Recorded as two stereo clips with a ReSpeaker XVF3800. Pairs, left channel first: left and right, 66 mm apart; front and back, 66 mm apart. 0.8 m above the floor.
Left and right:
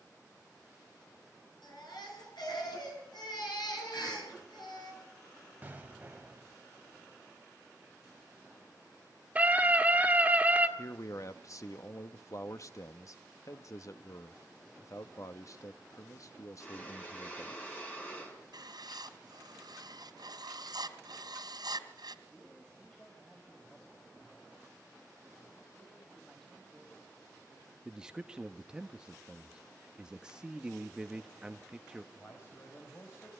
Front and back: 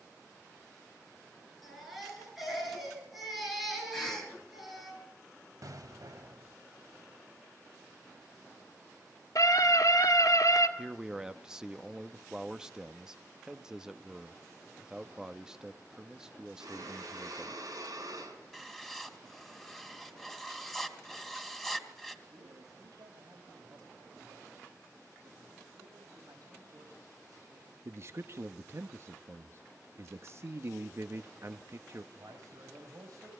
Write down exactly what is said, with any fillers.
Here we are apt to see only the flower stems, heads as it were, without bodies stuck promiscuously into the gut. The description of the temples of things is exceedingly vivid and picturesque.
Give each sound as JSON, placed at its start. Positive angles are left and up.
{"t": 1.6, "sound": "a baby crying", "azimuth_deg": 90, "distance_m": 8.5}
{"t": 3.9, "sound": "a cough", "azimuth_deg": 85, "distance_m": 8.5}
{"t": 5.6, "sound": "an explosion", "azimuth_deg": -155, "distance_m": 1.7}
{"t": 9.3, "sound": "a scream", "azimuth_deg": -20, "distance_m": 1.6}
{"t": 10.8, "sound": "a man speaking", "azimuth_deg": 105, "distance_m": 0.9}
{"t": 16.6, "sound": "breathing", "azimuth_deg": 155, "distance_m": 6.0}
{"t": 18.5, "sound": "writing", "azimuth_deg": -90, "distance_m": 2.5}
{"t": 22.2, "sound": "a man speaking", "azimuth_deg": 165, "distance_m": 5.0}
{"t": 27.9, "sound": "a man speaking", "azimuth_deg": -165, "distance_m": 1.2}
{"t": 32.1, "sound": "a man speaking", "azimuth_deg": 140, "distance_m": 4.0}